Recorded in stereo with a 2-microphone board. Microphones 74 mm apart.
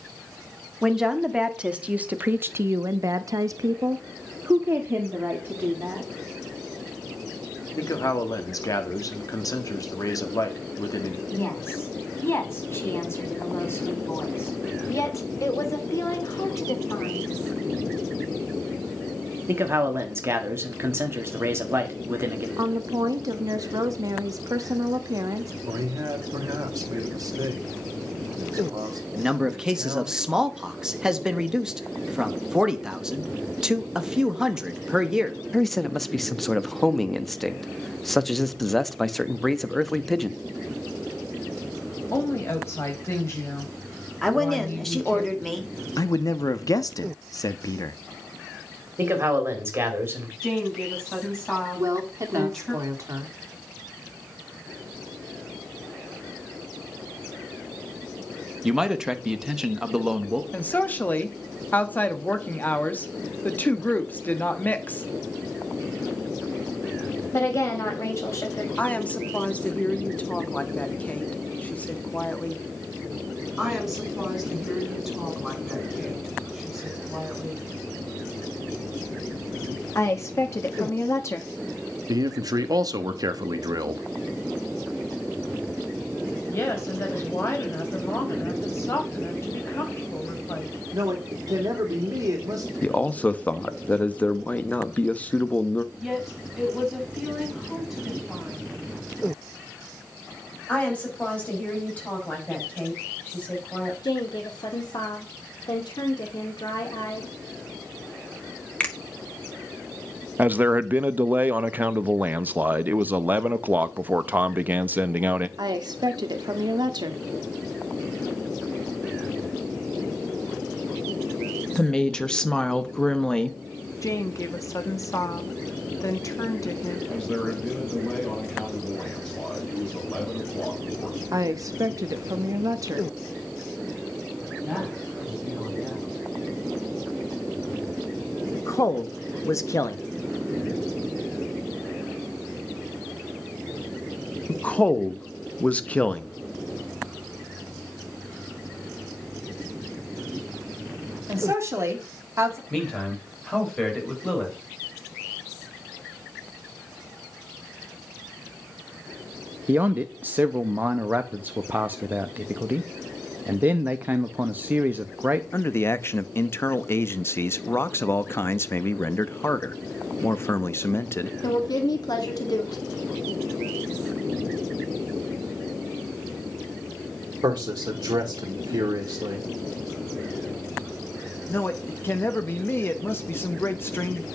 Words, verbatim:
When John the Baptist used to preach to you and baptize people, who gave him the right to do that? Think of how a lens gathers and concenters the rays of light within it. Yes, yes, she answered in a low, sweet voice. Yet it was a feeling hard to define. Think of how a lens gathers and concenters the rays of light within a given. On the point of Nurse Rosemary's personal appearance. Or he had perhaps made a mistake. The number of cases of smallpox has been reduced from forty thousand to a few hundred per year. Harry said it must be some sort of homing instinct, such as is possessed by certain breeds of earthly pigeon. Only outside things, you know. I went in as she ordered me. I would never have guessed it, said Peter. Think of how a lens gathers and... Jane gave a sudden sigh. Well, had not spoiled her. You might attract the attention of the lone wolf. And socially, outside of working hours, the two groups did not mix. But again, Aunt Rachel shook her. I am surprised to hear you talk like that, Kate, she said quietly. I am surprised to hear you talk like that, Kate, she said quietly. I expected it from your letter. The infantry also were carefully drilled. Yes, and that is wide enough and long enough and soft enough to be comfortable, replied. No, it can never be me. It must be. He also thought that as there might not be a suitable nurse. Yet it was a feeling hard to define. I am surprised to hear you talk like that, Kate, she said quietly. Jane gave a sudden sigh, then turned to him dry-eyed. As there had been a delay on account of the landslide, it was eleven o'clock before Tom began sending out... I expected it from your letter. The Major smiled grimly. Jane gave a sudden sob, then turned to him. As there had been a delay on account of the landslide, it was eleven o'clock before... I expected it from your letter. That was beyond doubt. The cold was killing him. The cold was killing. And socially, outside... Meantime, how fared it with Lilith? Beyond it, several minor rapids were passed without difficulty, and then they came upon a series of great... Under the action of internal agencies, rocks of all kinds may be rendered harder, more firmly cemented. It will give me pleasure to do it. Ursus addressed him furiously. No, it, it can never be me. It must be some great strange...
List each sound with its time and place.
0.8 s a woman speaking: 5° right (ahead or behind), 1.6 m; by 6.1 s 25° right (ahead or behind), 2 m
7.8 s a man speaking: 55° left (ahead or behind), 1.7 m
11.3 s a woman speaking: 35° left (ahead or behind), 3 m
14.9 s a woman speaking: 45° left (ahead or behind), 2.0 m
19.5 s a man speaking: 35° right (ahead or behind), 1.8 m
22.6 s a woman speaking: 55° right (ahead or behind), 1.4 m
25.6 s a man speaking: 55° right (ahead or behind), 1.9 m
29.1 s a man speaking: 10° right (ahead or behind), 1.0 m
35.5 s a man speaking: 5° left (ahead or behind), 0.7 m
42.1 s a woman speaking: 35° left (ahead or behind), 4 m
44.2 s a woman speaking: 5° left (ahead or behind), 1.9 m
46.0 s a man speaking: 55° left (ahead or behind), 0.9 m
49.0 s a man speaking: 35° right (ahead or behind), 3 m
50.4 s a woman speaking: 5° left (ahead or behind), 5.5 m
51.8 s a woman speaking: 45° right (ahead or behind), 2 m
58.6 s a man speaking: 10° right (ahead or behind), 1.0 m
60.5 s a woman speaking: 25° left (ahead or behind), 1.1 m
67.3 s a woman speaking: 40° left (ahead or behind), 4 m
68.8 s a woman speaking: 20° left (ahead or behind), 1.4 m
73.6 s a woman speaking: 5° right (ahead or behind), 7 m
80.0 s a woman speaking: 40° left (ahead or behind), 1.5 m
82.1 s a man speaking: 60° right (ahead or behind), 1.0 m
86.5 s a woman speaking: 35° left (ahead or behind), 4 m
90.9 s a man speaking: 50° right (ahead or behind), 2.5 m
92.8 s a man speaking: 20° left (ahead or behind), 0.8 m
95.9 s a woman speaking: 5° right (ahead or behind), 6.5 m
100.7 s a woman speaking: 20° left (ahead or behind), 5 m
104.0 s a woman speaking: 70° left (ahead or behind), 2.5 m
108.8 s a finger snap: 20° left (ahead or behind), 1.5 m
110.4 s a man speaking: 25° right (ahead or behind), 0.5 m
115.6 s a woman speaking: 70° right (ahead or behind), 1.4 m
121.8 s a woman speaking: 10° left (ahead or behind), 0.9 m
124.0 s a woman speaking: 45° left (ahead or behind), 1.5 m
127.1 s a man speaking: 10° left (ahead or behind), 4.5 m
131.3 s a woman speaking: 50° right (ahead or behind), 0.8 m
134.6 s a woman speaking: 5° right (ahead or behind), 7.5 m
138.5 s a woman speaking: 45° left (ahead or behind), 0.9 m
144.5 s a woman speaking: 20° left (ahead or behind), 0.7 m
151.3 s a woman speaking: 40° right (ahead or behind), 2.5 m
152.7 s a man speaking: 10° left (ahead or behind), 4.5 m
159.7 s a man speaking: 25° right (ahead or behind), 0.6 m
165.5 s a man speaking: 35° left (ahead or behind), 0.6 m
171.4 s a woman speaking: 65° left (ahead or behind), 1.8 m
177.4 s a man speaking: 75° right (ahead or behind), 1.9 m
181.5 s a man speaking: 30° left (ahead or behind), 1.1 m